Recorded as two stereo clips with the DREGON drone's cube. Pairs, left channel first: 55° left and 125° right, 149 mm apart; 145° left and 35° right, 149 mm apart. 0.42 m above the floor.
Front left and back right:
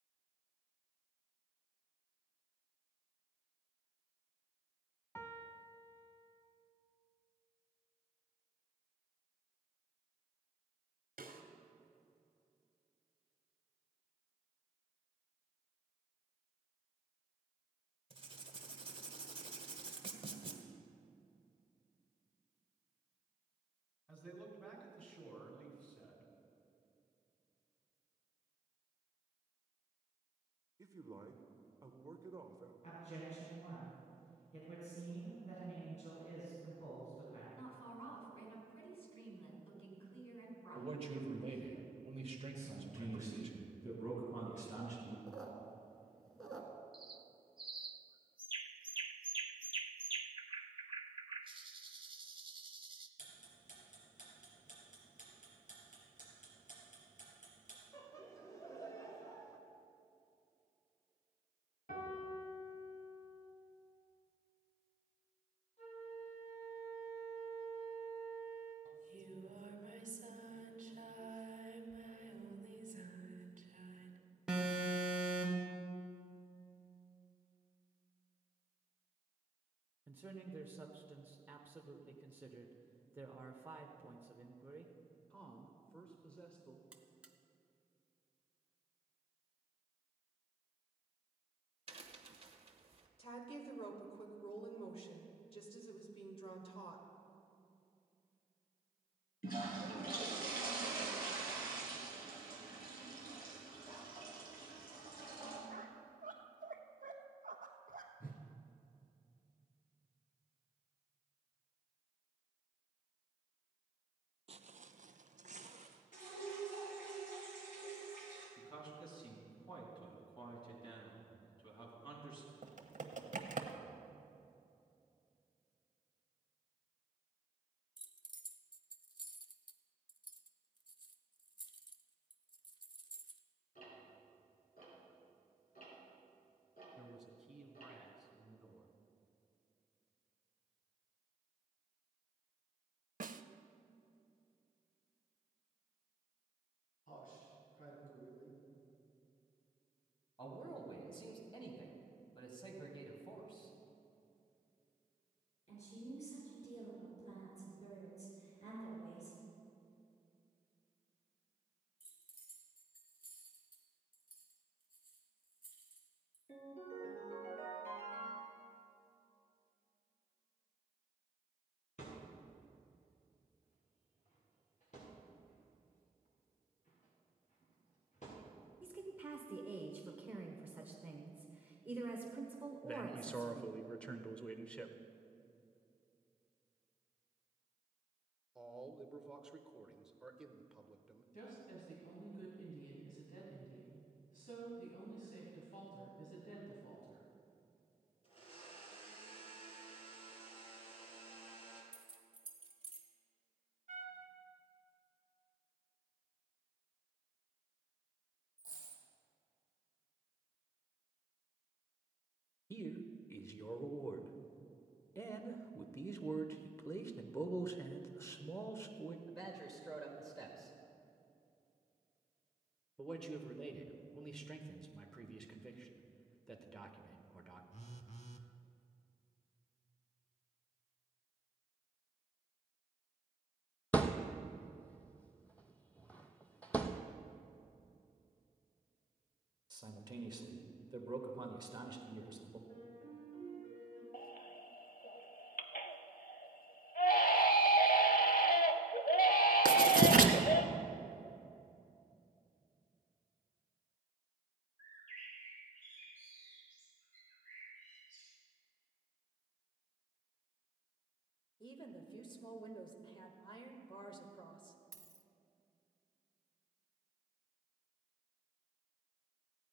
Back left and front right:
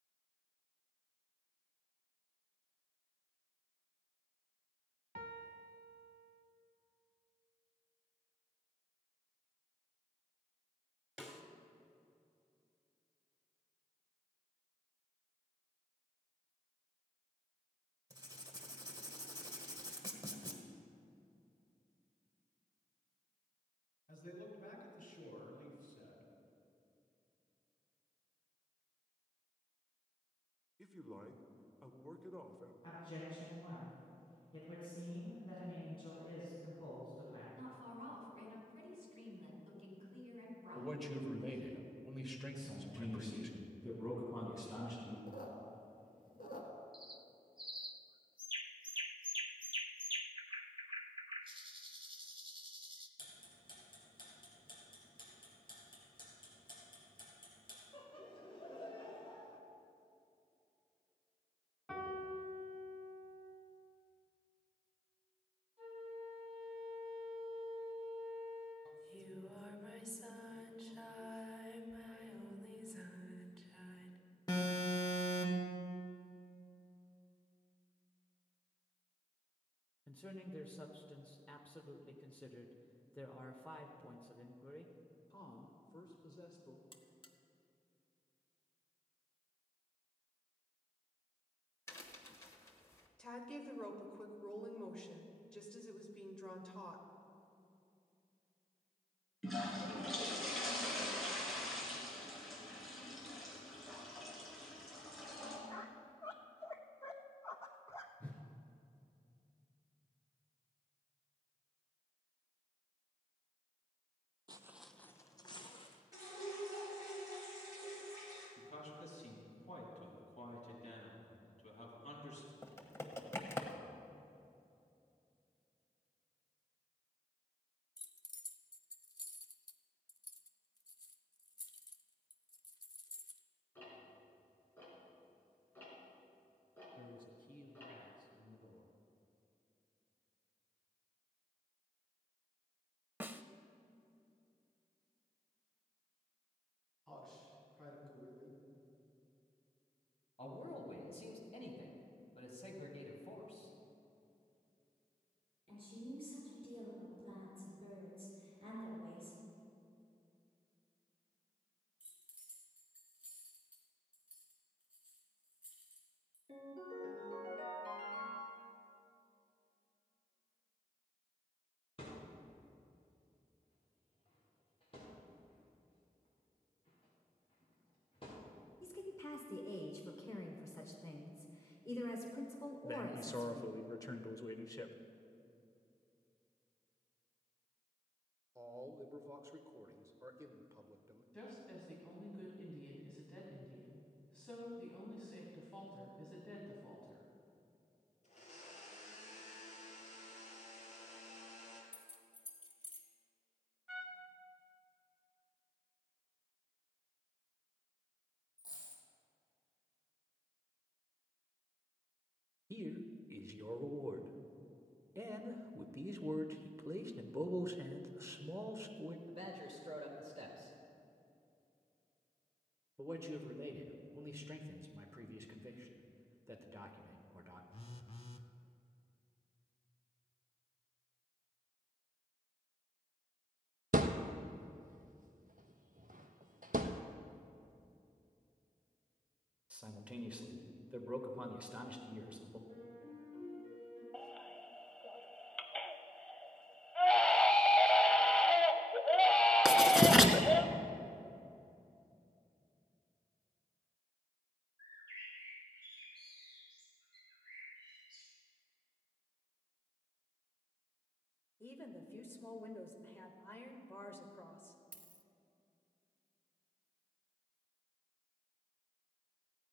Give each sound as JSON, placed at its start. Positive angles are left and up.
{"t": 5.2, "sound": "a piano", "azimuth_deg": -20, "distance_m": 0.8}
{"t": 11.2, "sound": "a snare drum", "azimuth_deg": -125, "distance_m": 1.8}
{"t": 18.1, "sound": "writing", "azimuth_deg": -90, "distance_m": 1.4}
{"t": 24.1, "sound": "a man speaking", "azimuth_deg": 135, "distance_m": 3.0}
{"t": 30.8, "sound": "a man speaking", "azimuth_deg": -120, "distance_m": 0.9}
{"t": 32.8, "sound": "a man speaking", "azimuth_deg": 90, "distance_m": 4.0}
{"t": 37.5, "sound": "a woman speaking", "azimuth_deg": 10, "distance_m": 4.0}
{"t": 40.8, "sound": "a man speaking", "azimuth_deg": -125, "distance_m": 1.4}
{"t": 42.5, "sound": "a man speaking", "azimuth_deg": 80, "distance_m": 3.5}
{"t": 45.3, "sound": "a squeak", "azimuth_deg": 140, "distance_m": 1.8}
{"t": 46.9, "sound": "a bird", "azimuth_deg": -80, "distance_m": 0.6}
{"t": 53.2, "sound": "ticking", "azimuth_deg": 90, "distance_m": 4.0}
{"t": 57.9, "sound": "laughter", "azimuth_deg": 110, "distance_m": 1.4}
{"t": 61.9, "sound": "a piano", "azimuth_deg": 60, "distance_m": 2.5}
{"t": 65.8, "sound": "a flute", "azimuth_deg": 15, "distance_m": 2.0}
{"t": 68.8, "sound": "singing", "azimuth_deg": -125, "distance_m": 2.0}
{"t": 74.5, "sound": "an alarm", "azimuth_deg": 155, "distance_m": 1.5}
{"t": 80.1, "sound": "a man speaking", "azimuth_deg": -160, "distance_m": 0.8}
{"t": 85.3, "sound": "a man speaking", "azimuth_deg": 125, "distance_m": 1.0}
{"t": 86.9, "sound": "a buzzer", "azimuth_deg": 160, "distance_m": 0.8}
{"t": 91.9, "sound": "a crack", "azimuth_deg": -150, "distance_m": 1.2}
{"t": 93.2, "sound": "a woman speaking", "azimuth_deg": 65, "distance_m": 1.4}
{"t": 99.4, "sound": "a toilet flushing", "azimuth_deg": 55, "distance_m": 3.5}
{"t": 105.7, "sound": "a squeak", "azimuth_deg": -140, "distance_m": 1.2}
{"t": 108.2, "sound": "a whoosh", "azimuth_deg": 65, "distance_m": 2.0}
{"t": 114.5, "sound": "footsteps", "azimuth_deg": -90, "distance_m": 0.6}
{"t": 116.1, "sound": "dripping", "azimuth_deg": 30, "distance_m": 5.0}
{"t": 118.6, "sound": "a man speaking", "azimuth_deg": 110, "distance_m": 3.5}
{"t": 122.6, "sound": "typing on a keyboard", "azimuth_deg": -145, "distance_m": 1.0}
{"t": 128.0, "sound": "keys jangling", "azimuth_deg": 100, "distance_m": 0.6}
{"t": 133.8, "sound": "ticking", "azimuth_deg": 70, "distance_m": 4.0}
{"t": 137.0, "sound": "a man speaking", "azimuth_deg": 150, "distance_m": 2.5}
{"t": 143.2, "sound": "a snare drum", "azimuth_deg": -110, "distance_m": 0.5}
{"t": 147.1, "sound": "a man speaking", "azimuth_deg": 60, "distance_m": 4.0}
{"t": 150.4, "sound": "a man speaking", "azimuth_deg": 105, "distance_m": 2.5}
{"t": 155.7, "sound": "a woman speaking", "azimuth_deg": 15, "distance_m": 5.0}
{"t": 162.0, "sound": "keys jangling", "azimuth_deg": 50, "distance_m": 3.0}
{"t": 166.5, "sound": "a ringtone", "azimuth_deg": 25, "distance_m": 4.5}
{"t": 172.0, "sound": "a thud", "azimuth_deg": 95, "distance_m": 5.0}
{"t": 178.8, "sound": "a woman speaking", "azimuth_deg": 175, "distance_m": 1.2}
{"t": 182.8, "sound": "a man speaking", "azimuth_deg": 125, "distance_m": 0.8}
{"t": 188.6, "sound": "a man speaking", "azimuth_deg": -45, "distance_m": 0.8}
{"t": 191.3, "sound": "a woman speaking", "azimuth_deg": 65, "distance_m": 2.0}
{"t": 198.2, "sound": "a blender", "azimuth_deg": 105, "distance_m": 2.5}
{"t": 201.9, "sound": "keys jangling", "azimuth_deg": -170, "distance_m": 1.6}
{"t": 203.9, "sound": "a trumpet", "azimuth_deg": -120, "distance_m": 2.0}
{"t": 208.6, "sound": "a dropped coin", "azimuth_deg": 80, "distance_m": 3.0}
{"t": 212.7, "sound": "a man speaking", "azimuth_deg": 10, "distance_m": 0.8}
{"t": 219.3, "sound": "a man speaking", "azimuth_deg": -30, "distance_m": 1.3}
{"t": 223.0, "sound": "a man speaking", "azimuth_deg": -20, "distance_m": 1.1}
{"t": 227.7, "sound": "a phone buzzing", "azimuth_deg": 95, "distance_m": 0.5}
{"t": 233.9, "sound": "a thud", "azimuth_deg": -25, "distance_m": 0.9}
{"t": 239.7, "sound": "a man speaking", "azimuth_deg": -105, "distance_m": 1.2}
{"t": 242.7, "sound": "a piano", "azimuth_deg": 10, "distance_m": 4.5}
{"t": 244.1, "sound": "a baby crying", "azimuth_deg": 60, "distance_m": 0.6}
{"t": 249.7, "sound": "writing", "azimuth_deg": -120, "distance_m": 1.1}
{"t": 254.8, "sound": "a bird", "azimuth_deg": 25, "distance_m": 5.0}
{"t": 261.6, "sound": "a woman speaking", "azimuth_deg": 80, "distance_m": 1.1}
{"t": 264.9, "sound": "a dropped coin", "azimuth_deg": -60, "distance_m": 0.7}